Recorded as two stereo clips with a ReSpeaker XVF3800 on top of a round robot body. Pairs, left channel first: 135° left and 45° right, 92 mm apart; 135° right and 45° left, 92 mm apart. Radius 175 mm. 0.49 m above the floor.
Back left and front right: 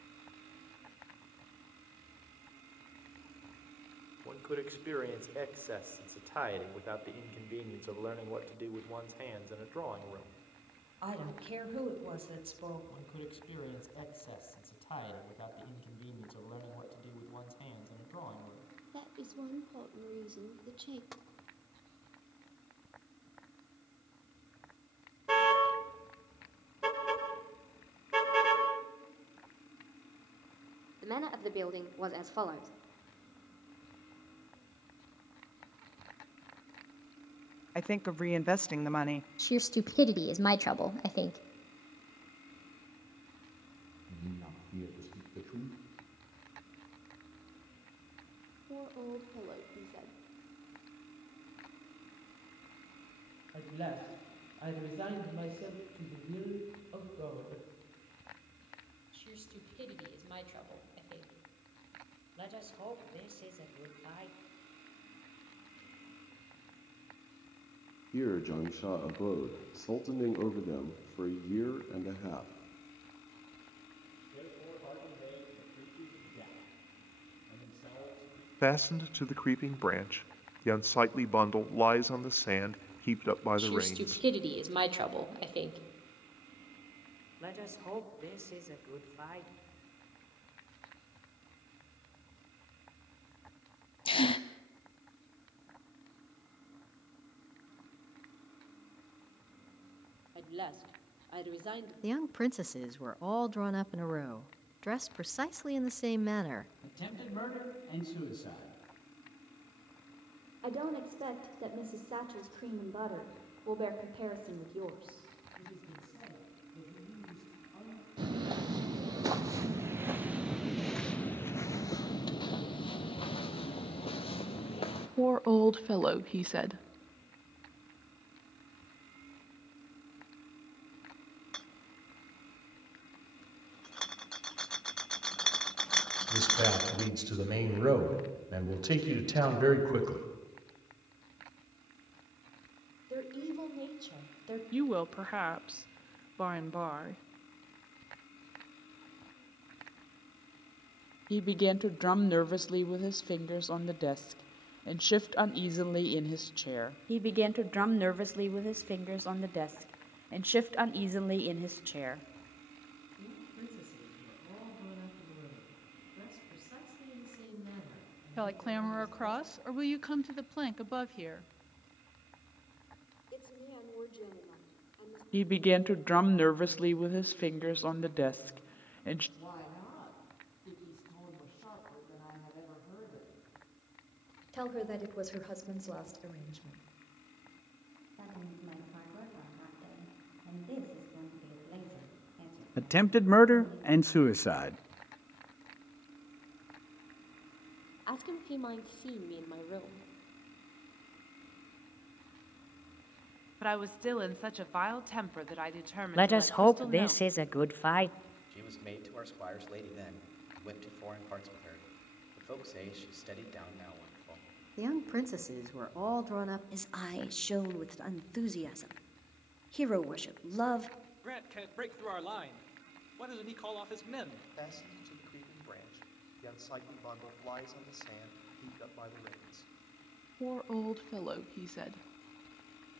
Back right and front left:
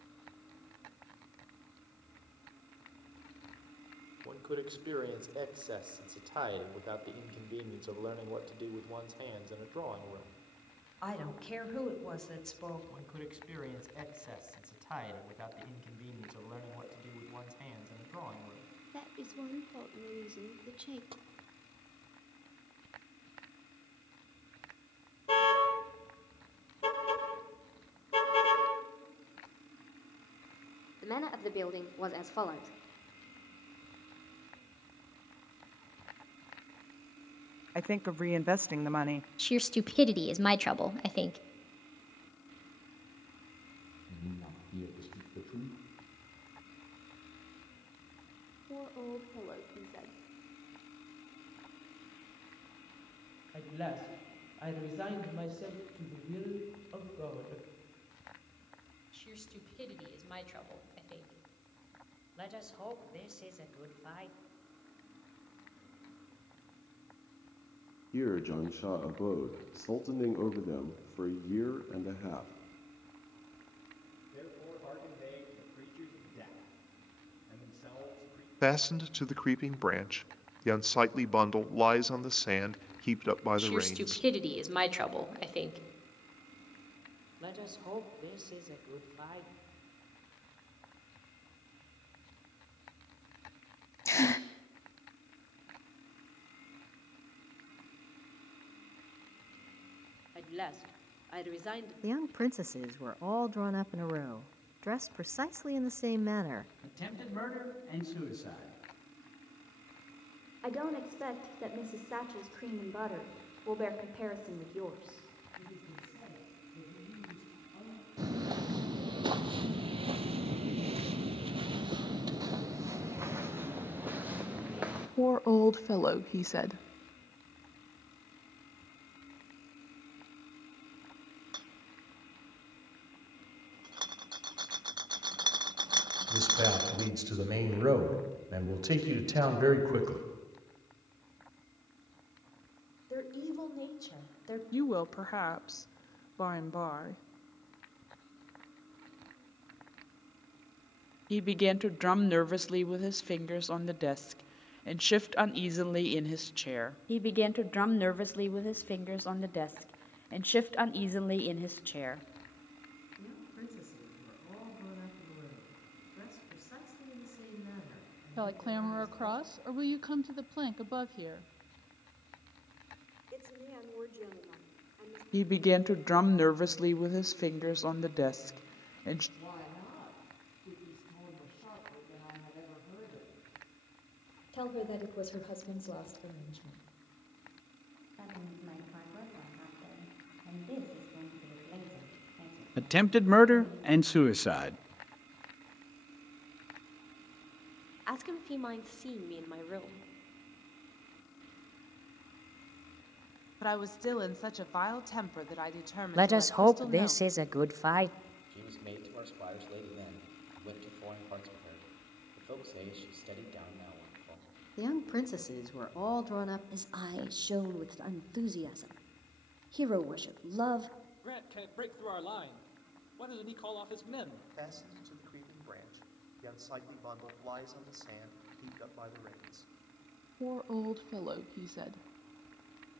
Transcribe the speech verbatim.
One could experience excess and satiety without the inconvenience of learning what to do with one's hands in a drawing room. I don't care who it was that spoke. One could experience excess and satiety without the inconvenience of learning what to do with one's hands in a drawing room. That is one important reason for change. The manner of the building was as follows. I think of reinvesting the money. Sheer stupidity is my trouble, I think. Do you not fear to speak the truth? Poor old pillow, he said. At last, I resigned myself to the will of God. Sheer stupidity is my trouble, I think. Let us hope this is a good fight. Here Janshah abode, sultaning over them for a year and a half. Therefore hearken they to the preachers of death, and themselves pre- Fastened to the creeping branch, the unsightly bundle lies on the sand heaped up by the Sheer rains. Stupidity is my trouble, I think. Let us hope this is a good fight. At last, I resigned. The young princesses were all drawn up in a row, dressed precisely in the same manner. Attempted murder and suicide. I don't expect that Missus Satchel's cream and butter will bear comparison with yours. It has been said that you use un- Poor old fellow, he said. This path leads to the main road and will take you to town very quickly. Their evil nature, their... You will, perhaps, by and by. He began to drum nervously with his fingers on the desk and shift uneasily in his chair. He began to drum nervously with his fingers on the desk and shift uneasily in his chair. The young princesses were all drawn up in a row, dressed precisely in the same manner. Shall I clamber across, or will you come to the plank above here? It's me and Lord Jernigan. He began to drum nervously with his fingers on the desk and... Sh- Why not? Vicky's tone was sharper than I have ever heard it. Tell her that it was her husband's last arrangement. Heavens make hard work like that then, and this is going to be a blazing message. Attempted murder and suicide. Ask him if he minds seeing me in my room. But I was still in such a vile temper that I determined Let to us let hope this know. Is a good fight. She was maid to our squire's lady then, and went to foreign parts with her. But folks say she's steadied down now wonderful. The young princesses were all drawn up. His eyes shone with enthusiasm. Hero worship, love. Grant can't break through our line. Why doesn't he call off his men? Fastened to the creeping branch, the unsightly bundle lies on the sand heaped up by the rains. Poor old fellow, he said.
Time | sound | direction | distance
4.2 | a man speaking | 20° left | 3 m
11.0 | a woman speaking | 50° right | 4.5 m
12.9 | a man speaking | 125° left | 4.5 m
18.9 | a woman speaking | 30° right | 2 m
21.1 | tapping | 45° left | 2.5 m
25.3 | a car horn | 125° right | 6.5 m
31.0 | a woman speaking | 85° right | 1.9 m
37.8 | a woman speaking | 75° left | 0.7 m
39.4 | a woman speaking | 140° left | 1.0 m
44.1 | a man speaking | 105° right | 3.5 m
48.7 | a woman speaking | 65° right | 1.9 m
53.5 | a woman speaking | 40° right | 4.5 m
59.1 | a woman speaking | 50° right | 3.5 m
62.4 | a man speaking | 35° right | 4 m
68.1 | a man speaking | straight behind | 1.9 m
74.3 | a man speaking | 175° left | 8 m
78.6 | a man speaking | 150° left | 1.0 m
83.6 | a woman speaking | 35° right | 2.5 m
87.4 | a man speaking | 15° left | 3 m
94.0 | a gasp | 165° left | 0.6 m
100.3 | a woman speaking | 35° right | 2 m
102.0 | a woman speaking | 45° left | 0.9 m
106.8 | a man speaking | 175° left | 6 m
110.6 | a woman speaking | 30° right | 3 m
115.6 | a man speaking | 140° right | 7.5 m
118.2 | footsteps | 5° right | 2.0 m
125.2 | a woman speaking | 110° right | 0.9 m
131.5 | a rattle | 55° left | 0.9 m
136.3 | a man speaking | straight ahead | 4.5 m
143.1 | a woman speaking | 85° right | 3.5 m
144.7 | a woman speaking | 115° right | 1.0 m
151.3 | a woman speaking | 140° left | 0.9 m
157.1 | a woman speaking | 90° right | 1.3 m
163.2 | a woman speaking | 75° right | 8 m
168.4 | a woman speaking | 40° left | 1.1 m
173.3 | a woman speaking | 110° left | 4 m
175.3 | a woman speaking | 160° right | 1.2 m
179.4 | a woman speaking | 160° right | 6 m
184.5 | a woman speaking | 130° right | 2.5 m
188.2 | a woman speaking | 25° right | 5 m
192.8 | a man speaking | 140° left | 0.7 m
198.1 | a woman speaking | 140° left | 2.0 m
203.6 | a woman speaking | 115° right | 1.3 m
206.2 | a man speaking | 75° left | 0.9 m
208.5 | a man speaking | 45° left | 4.5 m
214.8 | a woman speaking | 100° right | 2 m
216.7 | a woman speaking | 50° left | 1.8 m
221.2 | a man speaking | 130° right | 2 m
224.6 | a man speaking | 90° left | 3.5 m
230.4 | a woman speaking | 55° left | 1.1 m